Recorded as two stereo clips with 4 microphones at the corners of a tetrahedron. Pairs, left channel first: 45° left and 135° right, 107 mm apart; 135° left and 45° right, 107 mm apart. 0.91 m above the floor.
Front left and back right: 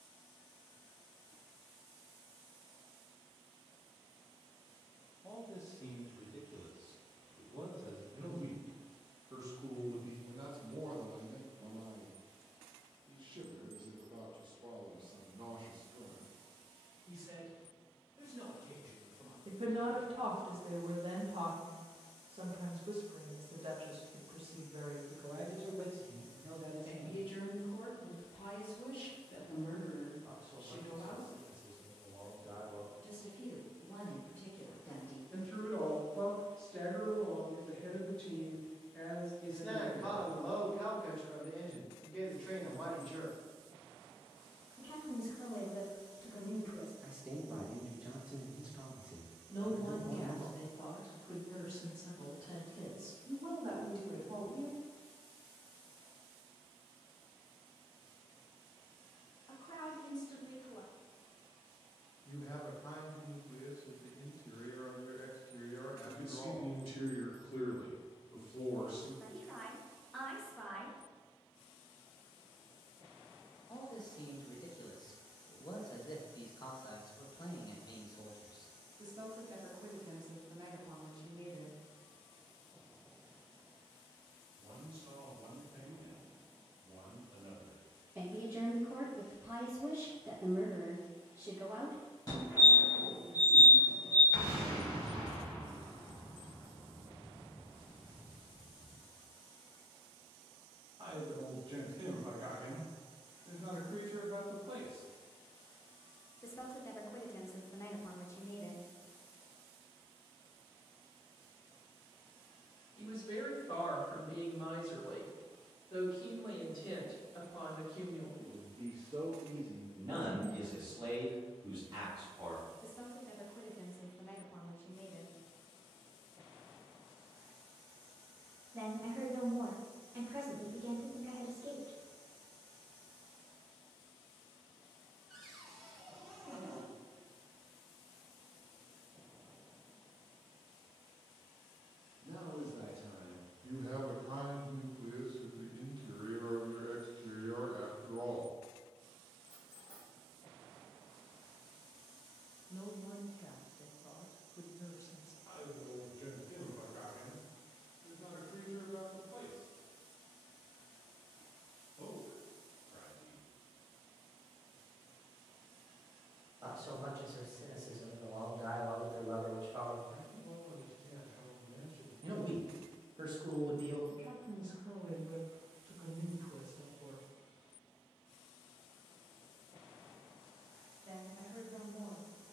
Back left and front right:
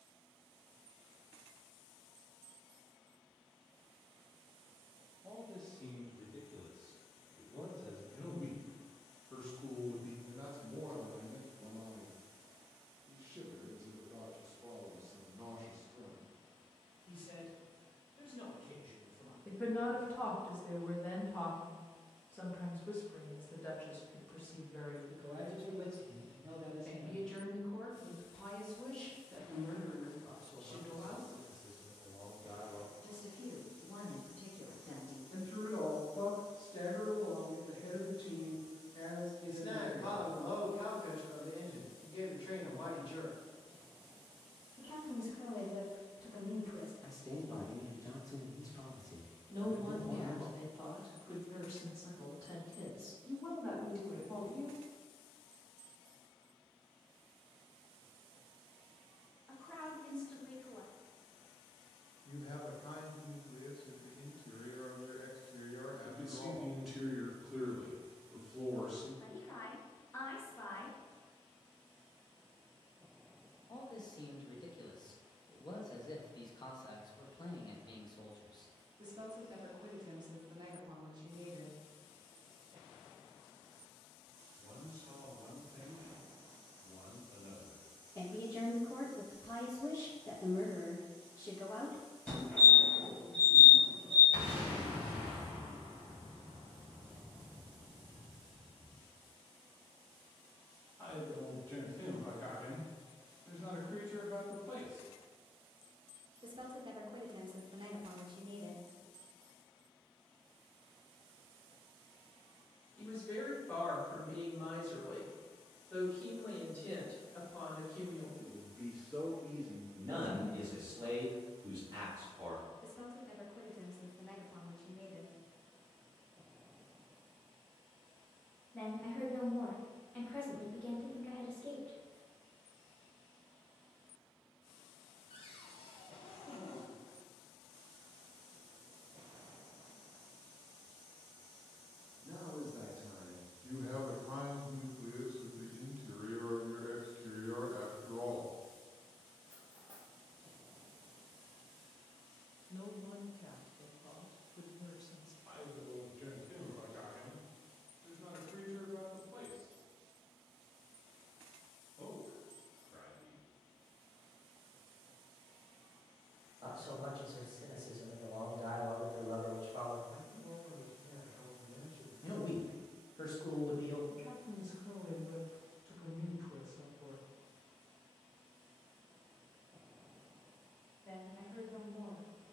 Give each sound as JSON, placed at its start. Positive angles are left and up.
{"t": 5.2, "sound": "a man speaking", "azimuth_deg": -5, "distance_m": 0.5}
{"t": 8.1, "sound": "a man speaking", "azimuth_deg": -155, "distance_m": 0.8}
{"t": 10.2, "sound": "a man speaking", "azimuth_deg": -105, "distance_m": 0.8}
{"t": 17.1, "sound": "a man speaking", "azimuth_deg": 165, "distance_m": 1.0}
{"t": 19.4, "sound": "a woman speaking", "azimuth_deg": -155, "distance_m": 0.7}
{"t": 25.1, "sound": "a man speaking", "azimuth_deg": -80, "distance_m": 0.6}
{"t": 26.9, "sound": "a woman speaking", "azimuth_deg": 50, "distance_m": 1.0}
{"t": 30.2, "sound": "a man speaking", "azimuth_deg": 155, "distance_m": 0.8}
{"t": 33.0, "sound": "a woman speaking", "azimuth_deg": 100, "distance_m": 0.8}
{"t": 35.3, "sound": "a woman speaking", "azimuth_deg": 120, "distance_m": 1.1}
{"t": 39.4, "sound": "a man speaking", "azimuth_deg": 120, "distance_m": 1.3}
{"t": 44.8, "sound": "a woman speaking", "azimuth_deg": 105, "distance_m": 1.5}
{"t": 47.0, "sound": "a man speaking", "azimuth_deg": 150, "distance_m": 0.7}
{"t": 49.5, "sound": "a woman speaking", "azimuth_deg": 95, "distance_m": 2.0}
{"t": 53.2, "sound": "a woman speaking", "azimuth_deg": -145, "distance_m": 1.7}
{"t": 59.5, "sound": "a woman speaking", "azimuth_deg": 60, "distance_m": 0.7}
{"t": 62.2, "sound": "a man speaking", "azimuth_deg": 100, "distance_m": 0.6}
{"t": 66.0, "sound": "a man speaking", "azimuth_deg": 45, "distance_m": 1.5}
{"t": 69.2, "sound": "a woman speaking", "azimuth_deg": 125, "distance_m": 0.6}
{"t": 73.7, "sound": "a man speaking", "azimuth_deg": 90, "distance_m": 0.6}
{"t": 79.0, "sound": "a woman speaking", "azimuth_deg": -90, "distance_m": 0.7}
{"t": 84.6, "sound": "a man speaking", "azimuth_deg": -95, "distance_m": 1.7}
{"t": 88.2, "sound": "a woman speaking", "azimuth_deg": 165, "distance_m": 0.7}
{"t": 92.3, "sound": "a fire alarm", "azimuth_deg": 60, "distance_m": 1.5}
{"t": 94.3, "sound": "an explosion", "azimuth_deg": 105, "distance_m": 2.0}
{"t": 101.0, "sound": "a man speaking", "azimuth_deg": -160, "distance_m": 1.4}
{"t": 106.4, "sound": "a woman speaking", "azimuth_deg": -15, "distance_m": 0.5}
{"t": 113.0, "sound": "a woman speaking", "azimuth_deg": 65, "distance_m": 1.6}
{"t": 118.4, "sound": "a man speaking", "azimuth_deg": -135, "distance_m": 1.2}
{"t": 119.9, "sound": "a man speaking", "azimuth_deg": -90, "distance_m": 1.7}
{"t": 122.8, "sound": "a woman speaking", "azimuth_deg": 60, "distance_m": 0.6}
{"t": 128.7, "sound": "a woman speaking", "azimuth_deg": -170, "distance_m": 0.5}
{"t": 135.3, "sound": "a cupboard door", "azimuth_deg": 130, "distance_m": 0.5}
{"t": 142.2, "sound": "a man speaking", "azimuth_deg": -150, "distance_m": 1.6}
{"t": 143.6, "sound": "a man speaking", "azimuth_deg": -115, "distance_m": 0.8}
{"t": 149.5, "sound": "cutlery clinking", "azimuth_deg": 60, "distance_m": 1.3}
{"t": 152.7, "sound": "a woman speaking", "azimuth_deg": 95, "distance_m": 0.5}
{"t": 155.4, "sound": "a man speaking", "azimuth_deg": 70, "distance_m": 1.1}
{"t": 162.0, "sound": "a man speaking", "azimuth_deg": 75, "distance_m": 0.7}
{"t": 166.6, "sound": "a man speaking", "azimuth_deg": -80, "distance_m": 1.3}
{"t": 170.1, "sound": "a man speaking", "azimuth_deg": 180, "distance_m": 1.1}
{"t": 172.2, "sound": "a man speaking", "azimuth_deg": -175, "distance_m": 0.7}
{"t": 174.1, "sound": "a woman speaking", "azimuth_deg": -130, "distance_m": 0.7}
{"t": 181.0, "sound": "a woman speaking", "azimuth_deg": -165, "distance_m": 1.4}